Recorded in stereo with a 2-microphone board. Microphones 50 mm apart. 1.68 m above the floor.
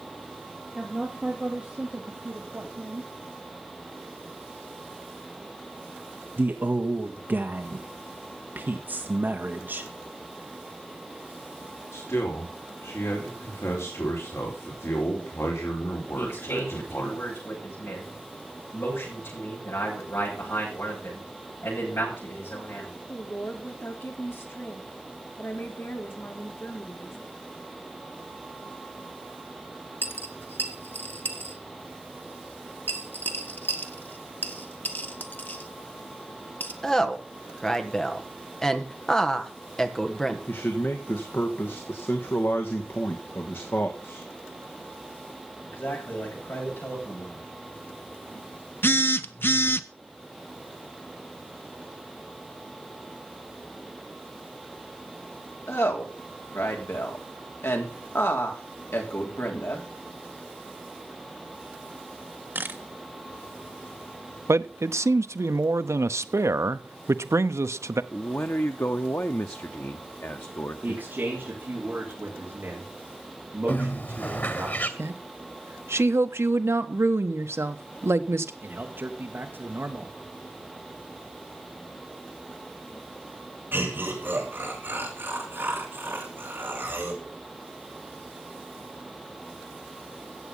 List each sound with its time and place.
0.8 s a woman speaking: 5° right (ahead or behind), 2.5 m; by 3.1 s 45° right (ahead or behind), 3 m
6.4 s a man speaking: 40° right (ahead or behind), 1.5 m
11.9 s a man speaking: 75° left (ahead or behind), 4.5 m
16.1 s a man speaking: 60° left (ahead or behind), 9 m
23.1 s a woman speaking: 55° left (ahead or behind), 3.5 m
30.0 s a dropped coin: 45° left (ahead or behind), 1.5 m
36.8 s a woman speaking: 15° left (ahead or behind), 1.8 m
40.5 s a man speaking: 55° left (ahead or behind), 1.6 m
45.6 s a man speaking: 60° left (ahead or behind), 9 m
48.8 s a phone buzzing: 50° left (ahead or behind), 0.8 m
55.7 s a woman speaking: 60° left (ahead or behind), 4 m
62.5 s a camera shutter: 45° right (ahead or behind), 1.3 m
64.5 s a man speaking: 85° right, 0.7 m
68.1 s a man speaking: 55° left (ahead or behind), 0.8 m
70.8 s a man speaking: 40° right (ahead or behind), 3.5 m
73.7 s a bird: 40° left (ahead or behind), 2 m
75.0 s a woman speaking: 70° right (ahead or behind), 1.0 m
78.6 s a man speaking: 45° right (ahead or behind), 2 m
83.7 s laughter: 45° right (ahead or behind), 7.5 m